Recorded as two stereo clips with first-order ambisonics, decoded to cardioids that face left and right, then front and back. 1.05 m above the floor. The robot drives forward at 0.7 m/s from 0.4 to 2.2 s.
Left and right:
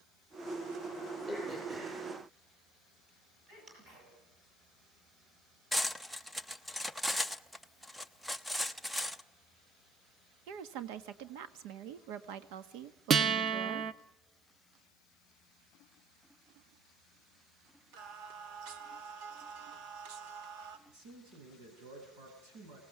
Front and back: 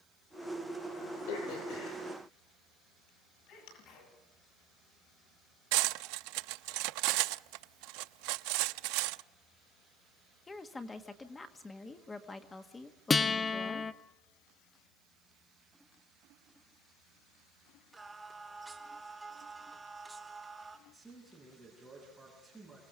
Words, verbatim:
Here are some dissected maps, Mary, replied Elsie, opening the drawer. It seems to me that George barked too much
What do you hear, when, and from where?
1.3 s throat clearing: 20° right, 9.5 m
3.5 s a sneeze: 45° right, 9.5 m
5.7 s cutlery clinking: straight behind, 0.5 m
10.5 s a woman speaking: 75° right, 1.3 m
13.1 s a guitar: 55° right, 0.6 m
17.9 s singing: 100° right, 1.5 m
20.9 s a man speaking: 95° right, 9 m